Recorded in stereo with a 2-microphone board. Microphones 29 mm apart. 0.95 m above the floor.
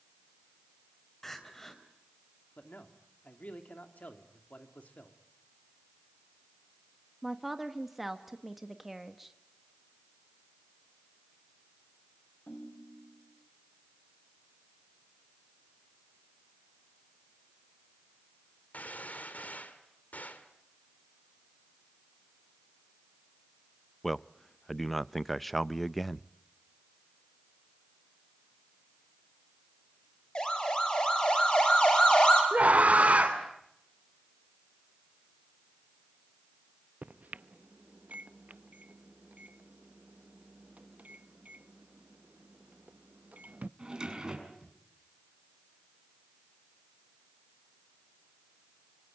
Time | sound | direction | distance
1.2 | crying | 15° left (ahead or behind) | 3 m
2.6 | a man speaking | 70° left (ahead or behind) | 2.5 m
7.2 | a woman speaking | 10° right (ahead or behind) | 1.3 m
12.5 | a ringtone | 60° left (ahead or behind) | 4 m
18.7 | a gunshot | 80° left | 2 m
24.0 | a man speaking | centre (ahead or behind) | 0.5 m
30.4 | a siren | 35° left (ahead or behind) | 5.5 m
32.5 | a scream | 65° right (ahead or behind) | 3 m
37.0 | a microwave | 65° right (ahead or behind) | 0.5 m
43.8 | a drawer | 30° right (ahead or behind) | 6 m